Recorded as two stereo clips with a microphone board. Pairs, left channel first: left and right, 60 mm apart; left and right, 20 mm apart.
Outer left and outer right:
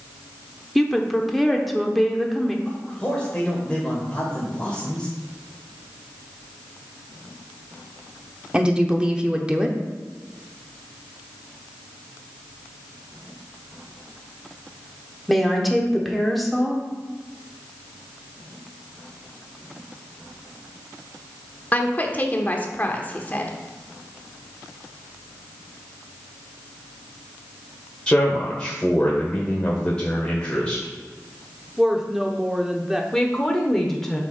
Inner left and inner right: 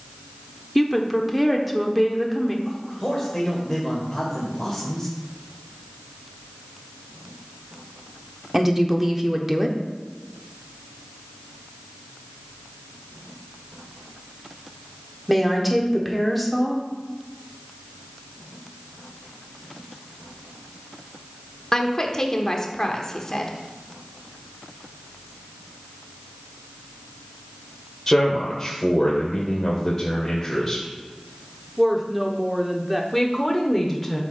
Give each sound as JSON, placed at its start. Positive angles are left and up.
{"t": 0.8, "sound": "a woman speaking", "side_deg": 5, "distance_m": 0.8}
{"t": 2.6, "sound": "a man speaking", "side_deg": 20, "distance_m": 2.0}
{"t": 8.5, "sound": "a woman speaking", "side_deg": -15, "distance_m": 0.8}
{"t": 15.3, "sound": "a woman speaking", "side_deg": 0, "distance_m": 1.1}
{"t": 21.7, "sound": "a woman speaking", "side_deg": 30, "distance_m": 0.9}
{"t": 28.1, "sound": "a man speaking", "side_deg": 15, "distance_m": 1.2}
{"t": 31.8, "sound": "a woman speaking", "side_deg": -10, "distance_m": 0.7}
{"t": 33.1, "sound": "a woman speaking", "side_deg": 10, "distance_m": 1.0}